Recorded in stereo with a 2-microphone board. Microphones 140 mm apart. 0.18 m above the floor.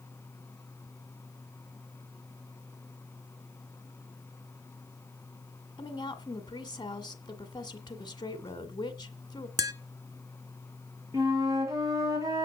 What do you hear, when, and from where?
5.8 s a woman speaking: 30° left (ahead or behind), 1.8 m
9.6 s tapping: 30° right (ahead or behind), 1.8 m
11.1 s a flute: 20° right (ahead or behind), 3.5 m